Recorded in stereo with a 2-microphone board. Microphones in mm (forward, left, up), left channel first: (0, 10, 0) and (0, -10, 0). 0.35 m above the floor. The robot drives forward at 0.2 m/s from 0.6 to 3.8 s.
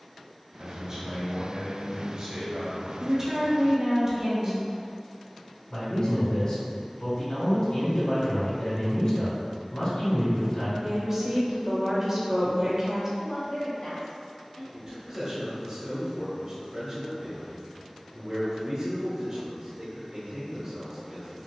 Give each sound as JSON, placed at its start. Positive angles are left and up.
{"t": 0.6, "sound": "a man speaking", "side_deg": -40, "distance_m": 1.4}
{"t": 3.0, "sound": "a woman speaking", "side_deg": -25, "distance_m": 1.3}
{"t": 5.7, "sound": "a man speaking", "side_deg": 55, "distance_m": 2.0}
{"t": 10.8, "sound": "a woman speaking", "side_deg": -20, "distance_m": 0.8}
{"t": 13.2, "sound": "a woman speaking", "side_deg": 50, "distance_m": 1.3}
{"t": 14.7, "sound": "a man speaking", "side_deg": -30, "distance_m": 1.2}